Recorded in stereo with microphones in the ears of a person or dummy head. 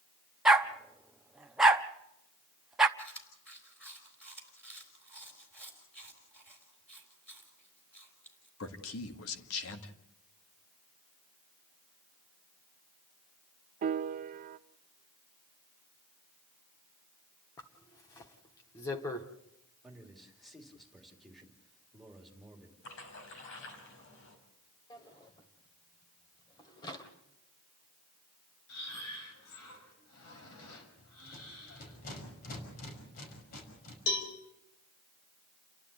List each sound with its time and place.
0.5 s a dog barking: centre (ahead or behind), 0.8 m
3.0 s chewing: 5° left (ahead or behind), 4 m
8.6 s a man speaking: 80° left, 1.8 m
13.8 s a piano: 50° right (ahead or behind), 0.6 m
17.6 s a zipper: 25° left (ahead or behind), 1.1 m
19.8 s a man speaking: centre (ahead or behind), 3 m
22.8 s a splash: 75° left (ahead or behind), 4 m
24.9 s a drawer: 25° left (ahead or behind), 2.0 m
28.7 s breathing: 90° left, 5.5 m
31.0 s a rattle: 55° left (ahead or behind), 5.5 m
34.1 s a cowbell: 85° left, 4.5 m